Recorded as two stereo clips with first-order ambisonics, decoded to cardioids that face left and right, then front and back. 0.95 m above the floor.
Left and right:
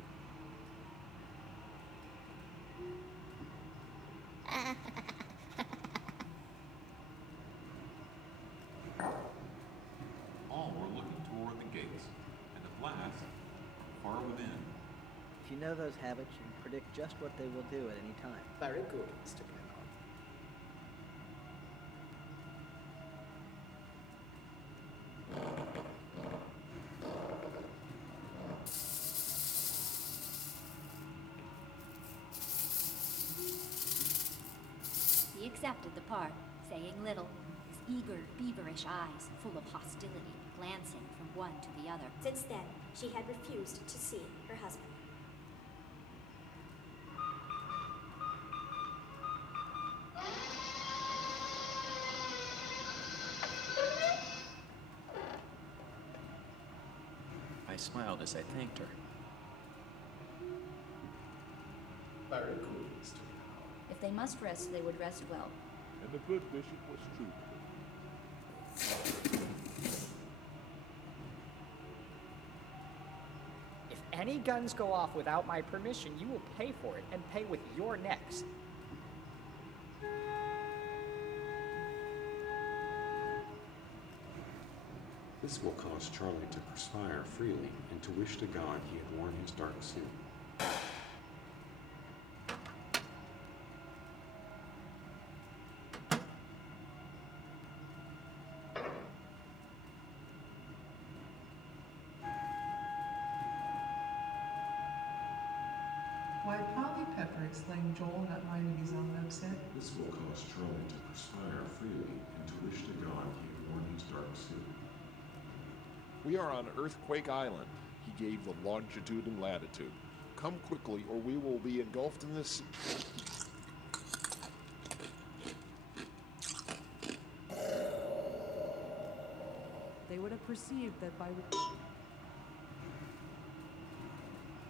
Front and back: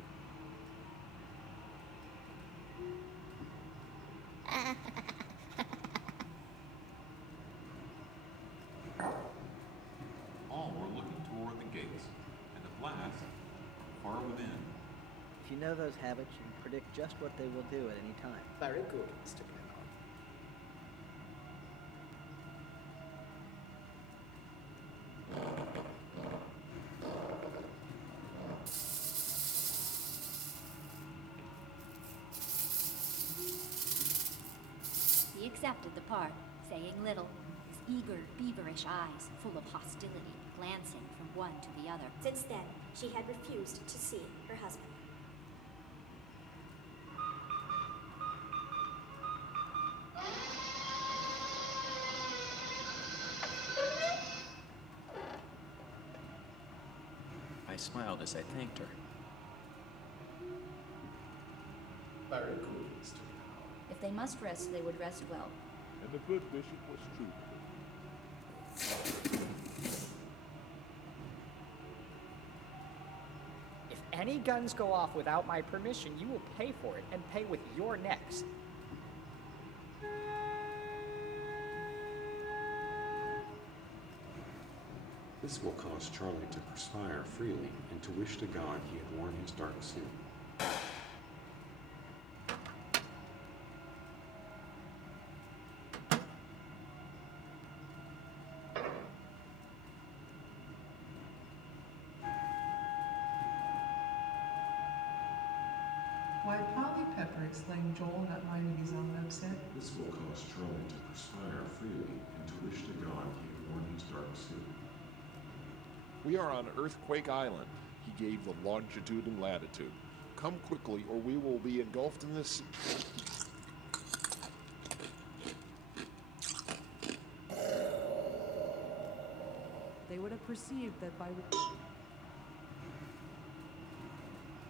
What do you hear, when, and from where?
4.5 s laughter: 160° right, 0.8 m
9.0 s a clink: 130° left, 4 m
10.5 s a man speaking: 115° right, 5.5 m
15.4 s a man speaking: 165° right, 0.6 m
18.6 s a man speaking: 25° left, 2 m
25.3 s a squeak: 145° left, 9 m
28.7 s a rattle: 135° left, 3 m
35.3 s a woman speaking: 160° right, 1.5 m
42.2 s a woman speaking: 150° left, 2.5 m
47.1 s an alarm: 140° left, 8 m
50.1 s a scream: 140° left, 6 m
53.4 s a squeak: 75° left, 0.9 m
57.7 s a man speaking: 55° right, 1.5 m
62.3 s a man speaking: 125° left, 6 m
63.9 s a woman speaking: 105° left, 1.8 m
66.0 s a man speaking: 40° right, 0.6 m
68.5 s tape being pulled: 80° left, 8.5 m
73.9 s a man speaking: 145° right, 1.0 m
80.0 s a flute: 115° left, 3 m
85.4 s a man speaking: 105° left, 3 m
90.6 s a gunshot: 50° left, 1.4 m
92.5 s a microwave: 165° right, 0.7 m
98.8 s an explosion: 170° left, 1.5 m
102.2 s a flute: 25° left, 2.5 m
106.4 s a woman speaking: 155° right, 6 m
109.7 s a man speaking: 90° left, 9.5 m
116.2 s a man speaking: 155° left, 0.5 m
122.7 s chewing: 165° right, 1.0 m
127.5 s an explosion: 165° left, 3.5 m
130.0 s a woman speaking: 80° left, 0.8 m
131.5 s a cowbell: 170° left, 1.0 m